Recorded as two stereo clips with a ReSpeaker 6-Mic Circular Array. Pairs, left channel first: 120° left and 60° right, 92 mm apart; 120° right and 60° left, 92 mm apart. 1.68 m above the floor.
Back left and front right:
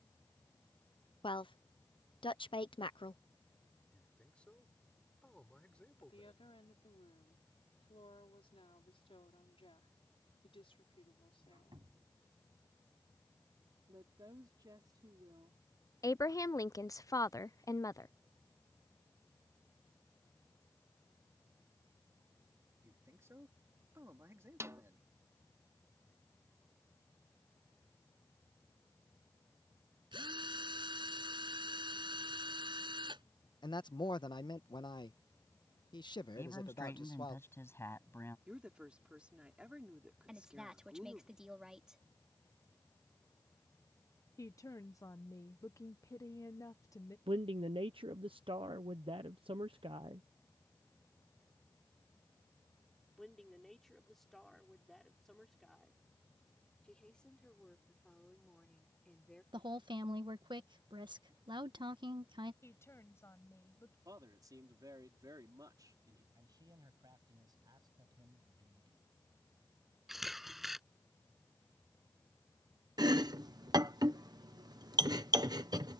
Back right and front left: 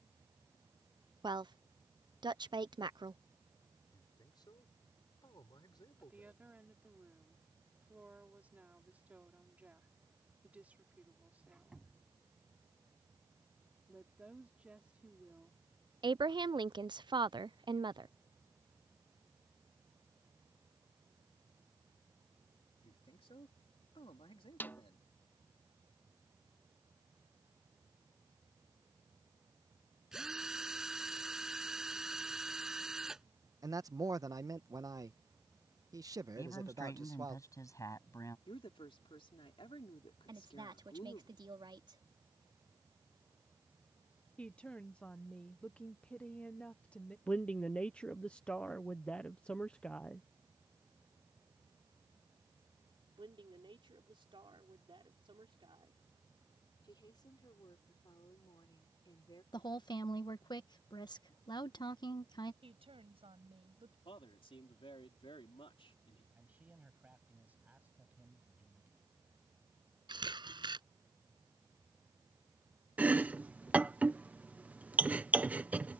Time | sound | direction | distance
1.2 | a woman speaking | 95° left | ?
3.9 | a man speaking | 160° right | ?
6.0 | a woman speaking | 135° left | ?
11.4 | a squeak | 25° right | ?
13.9 | a woman speaking | 15° right | ?
16.0 | a woman speaking | 75° left | ?
22.8 | a man speaking | 120° right | ?
24.6 | a snare drum | 75° right | ?
30.1 | a drill | 25° right | ?
33.6 | a man speaking | 100° left | ?
36.4 | a man speaking | 175° right | ?
38.5 | a woman speaking | 135° right | ?
40.3 | a woman speaking | 25° left | ?
44.4 | a woman speaking | 165° left | ?
47.3 | a man speaking | 45° right | ?
53.2 | a man speaking | 35° left | ?
56.8 | a woman speaking | 155° right | ?
59.5 | a woman speaking | 90° right | ?
62.6 | a woman speaking | 60° left | ?
64.0 | a man speaking | 105° right | ?
66.3 | a man speaking | 15° right | ?
70.1 | a camera shutter | 30° left | ?
73.0 | chopping | 15° right | ?